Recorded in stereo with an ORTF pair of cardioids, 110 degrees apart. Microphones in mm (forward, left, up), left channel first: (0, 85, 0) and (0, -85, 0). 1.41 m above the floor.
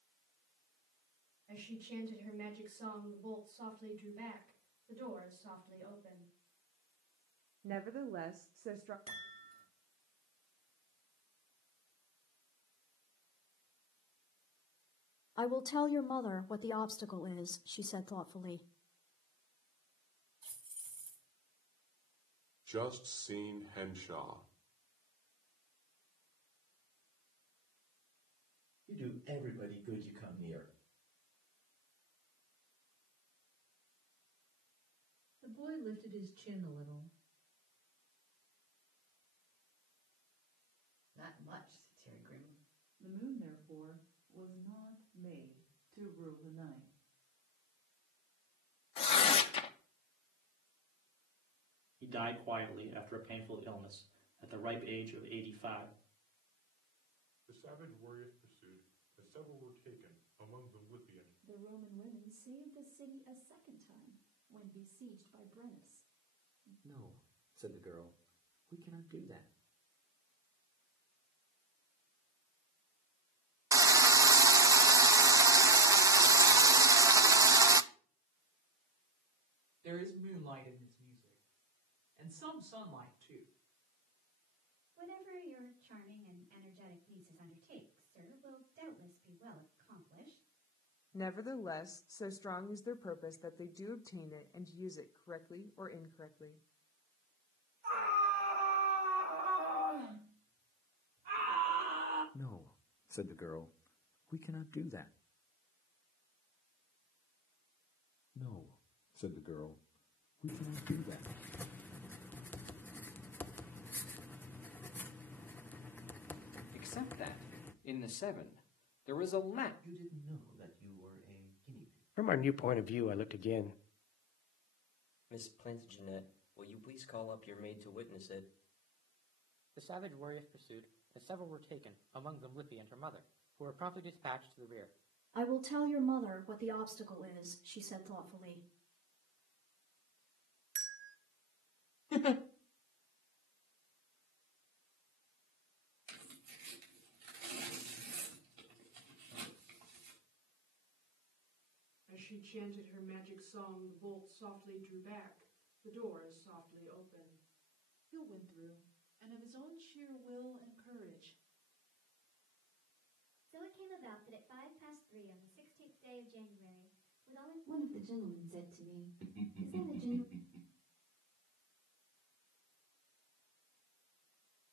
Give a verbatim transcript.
As she chanted her magic song, the bolt softly drew back, the door softly opened. Nevertheless, Sister... I will tell your mother what the obstacle is, she said thoughtfully. Just seen Henshaw. You do everybody good you come near. The boy lifted his chin a little. Not much, said Terrygrim. The moon, therefore, was not made to rule the night. He died quietly after a painful illness at the ripe age of eighty-five. The savage warriors pursued, as several were taken, among them Lithien. The Roman women saved the city a second time, when besieged by Brennus. No, said the girl, we cannot do that. There is moonlight in his music, and some sunlight, too. Whatever your charming and energetic nieces undertake, sir, will doubtless be well accomplished. Nevertheless, so strong is their purpose that they do obtain it and use it correctly or incorrectly. Ah! Ah! No, said the girl, we cannot do that. No, said the girl, we cannot do that. Except that, in the Seven, there is a lamp. You didn't know that you were a guinea pig. From our new point of view, I looked again. Miss Plantagenet, will you please call up your maid to witness it? The savage warriors pursued, and several were taken, among them Lithia and her mother, who were promptly dispatched to the rear. I will tell your mother what the obstacle is, she said thoughtfully. As she chanted her magic song, the bolt softly drew back, the door softly opened. He'll win through, and of his own sheer will and courage. So it came about that at five past three on the sixteenth day of January, with all in... One of the gentlemen said to me, is that a gentleman?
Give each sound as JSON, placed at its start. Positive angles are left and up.
{"t": 1.5, "sound": "a woman speaking", "azimuth_deg": -60, "distance_m": 7.0}
{"t": 7.6, "sound": "a woman speaking", "azimuth_deg": -70, "distance_m": 0.9}
{"t": 9.1, "sound": "a chime", "azimuth_deg": -45, "distance_m": 3.5}
{"t": 15.4, "sound": "a woman speaking", "azimuth_deg": 25, "distance_m": 0.8}
{"t": 20.4, "sound": "keys jangling", "azimuth_deg": -35, "distance_m": 2.5}
{"t": 22.7, "sound": "a man speaking", "azimuth_deg": -25, "distance_m": 1.9}
{"t": 28.9, "sound": "a man speaking", "azimuth_deg": -65, "distance_m": 5.0}
{"t": 35.4, "sound": "a woman speaking", "azimuth_deg": -70, "distance_m": 6.0}
{"t": 41.1, "sound": "a woman speaking", "azimuth_deg": -60, "distance_m": 5.0}
{"t": 43.0, "sound": "a woman speaking", "azimuth_deg": -60, "distance_m": 3.0}
{"t": 49.0, "sound": "tearing paper", "azimuth_deg": 35, "distance_m": 1.2}
{"t": 52.0, "sound": "a man speaking", "azimuth_deg": -55, "distance_m": 3.0}
{"t": 57.5, "sound": "a man speaking", "azimuth_deg": -65, "distance_m": 5.0}
{"t": 61.4, "sound": "a woman speaking", "azimuth_deg": -65, "distance_m": 2.5}
{"t": 66.8, "sound": "a man speaking", "azimuth_deg": -20, "distance_m": 1.7}
{"t": 73.7, "sound": "a drill", "azimuth_deg": -20, "distance_m": 0.5}
{"t": 79.8, "sound": "a woman speaking", "azimuth_deg": -65, "distance_m": 5.0}
{"t": 85.0, "sound": "a woman speaking", "azimuth_deg": -65, "distance_m": 6.5}
{"t": 91.1, "sound": "a woman speaking", "azimuth_deg": 20, "distance_m": 1.0}
{"t": 97.8, "sound": "a scream", "azimuth_deg": -65, "distance_m": 5.5}
{"t": 102.3, "sound": "a man speaking", "azimuth_deg": 15, "distance_m": 0.7}
{"t": 108.3, "sound": "a man speaking", "azimuth_deg": 35, "distance_m": 0.7}
{"t": 110.5, "sound": "writing", "azimuth_deg": 10, "distance_m": 0.7}
{"t": 116.7, "sound": "a man speaking", "azimuth_deg": 50, "distance_m": 1.4}
{"t": 119.8, "sound": "a man speaking", "azimuth_deg": -65, "distance_m": 6.5}
{"t": 122.2, "sound": "a man speaking", "azimuth_deg": 50, "distance_m": 0.7}
{"t": 125.3, "sound": "a man speaking", "azimuth_deg": 45, "distance_m": 1.6}
{"t": 129.8, "sound": "a man speaking", "azimuth_deg": -30, "distance_m": 1.1}
{"t": 135.3, "sound": "a woman speaking", "azimuth_deg": -60, "distance_m": 3.0}
{"t": 140.8, "sound": "a bell", "azimuth_deg": -45, "distance_m": 1.0}
{"t": 142.1, "sound": "a giggle", "azimuth_deg": 40, "distance_m": 0.9}
{"t": 146.1, "sound": "tearing paper", "azimuth_deg": -65, "distance_m": 5.5}
{"t": 152.1, "sound": "a woman speaking", "azimuth_deg": -60, "distance_m": 7.0}
{"t": 158.1, "sound": "a woman speaking", "azimuth_deg": -55, "distance_m": 3.0}
{"t": 163.5, "sound": "a woman speaking", "azimuth_deg": -70, "distance_m": 6.5}
{"t": 167.7, "sound": "a woman speaking", "azimuth_deg": -60, "distance_m": 4.0}
{"t": 169.2, "sound": "laughter", "azimuth_deg": -55, "distance_m": 3.5}